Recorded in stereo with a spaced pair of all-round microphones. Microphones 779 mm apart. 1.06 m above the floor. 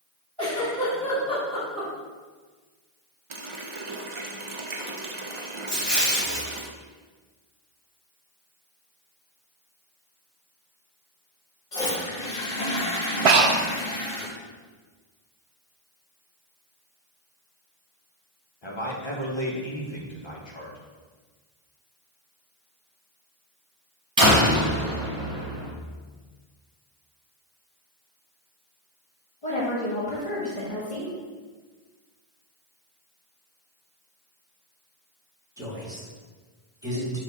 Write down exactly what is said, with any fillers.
Have I ever laid anything to thy charge? Whatever you all prefer, said Elsie. Joyce, isn't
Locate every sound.
0.4 s a giggle: 5° left (ahead or behind), 2.5 m
3.3 s a running tap: 40° right (ahead or behind), 0.6 m
5.7 s an explosion: centre (ahead or behind), 2.5 m
11.7 s a toilet flushing: 65° left (ahead or behind), 1.3 m
13.2 s breathing: 50° right (ahead or behind), 0.5 m
18.6 s a man speaking: 35° left (ahead or behind), 1.2 m
24.2 s a door slam: 35° right (ahead or behind), 1.4 m
29.4 s a woman speaking: 50° left (ahead or behind), 1.8 m
35.6 s a man speaking: 5° right (ahead or behind), 1.7 m